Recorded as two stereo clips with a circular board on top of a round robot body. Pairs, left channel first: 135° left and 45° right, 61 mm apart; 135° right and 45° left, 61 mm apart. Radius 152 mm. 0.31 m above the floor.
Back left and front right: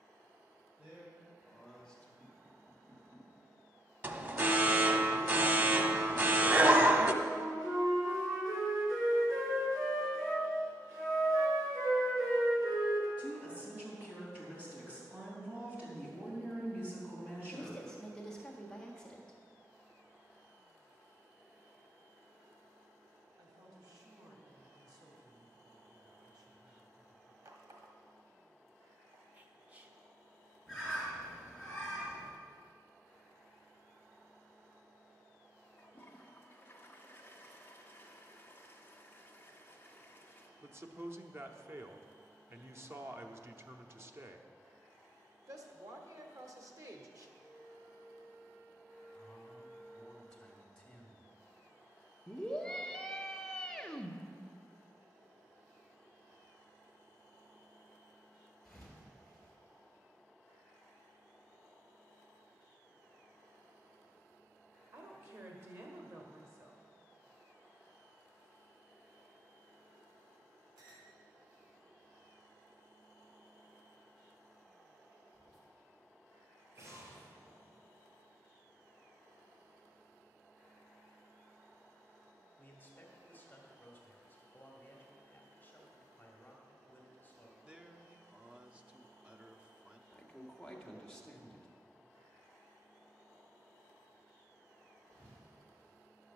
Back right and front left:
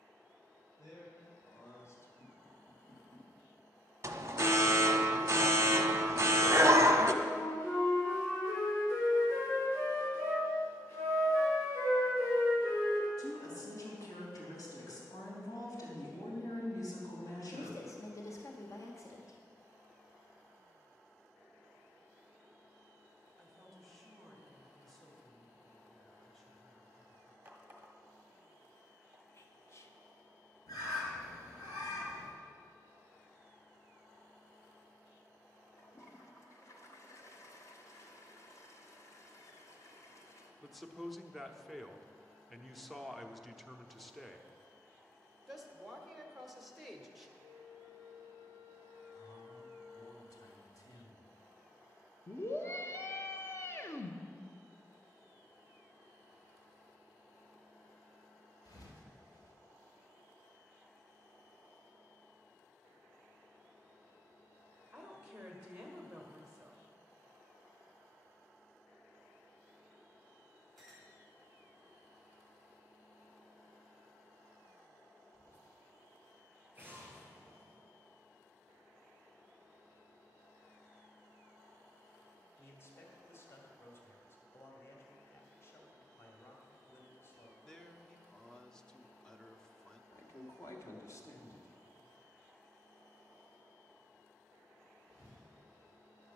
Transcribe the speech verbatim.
But supposing that failed, and you saw I was determined to stay. Just walking across the stage. I don't care a damn about myself. We inspected the stunted rosemaries along the edge of the path sheltered by a rock wooded slope. There he paused to utter flint. I can quite understand it.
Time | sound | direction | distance
0.8 | a man speaking | 115° right | 3 m
2.2 | tapping | 90° right | 2 m
4.0 | an alarm | 10° left | 0.9 m
7.2 | a flute | 80° right | 3.5 m
13.2 | a woman speaking | 110° right | 3.5 m
17.5 | a woman speaking | 145° right | 1.5 m
23.4 | a woman speaking | 50° right | 2.5 m
27.4 | a running tap | 15° right | 1.6 m
29.3 | whispering | 105° right | 1.5 m
30.7 | a bird | 125° right | 4.5 m
35.8 | a toilet flushing | 165° right | 1.3 m
40.6 | a man speaking | 45° right | 1.0 m
45.5 | a woman speaking | 40° right | 1.8 m
47.4 | a flute | 125° right | 3 m
49.1 | a man speaking | 145° right | 2.5 m
52.3 | a scream | 145° right | 1.1 m
58.6 | a thud | 135° right | 2 m
64.9 | a woman speaking | 30° right | 1.8 m
70.8 | a clink | 50° right | 3.5 m
75.3 | whispering | 135° right | 1.7 m
76.8 | an explosion | 15° right | 3 m
82.6 | a man speaking | 170° right | 1.8 m
87.6 | a man speaking | 75° right | 0.9 m
90.1 | a man speaking | 145° right | 1.8 m
95.1 | a thud | 110° right | 4.5 m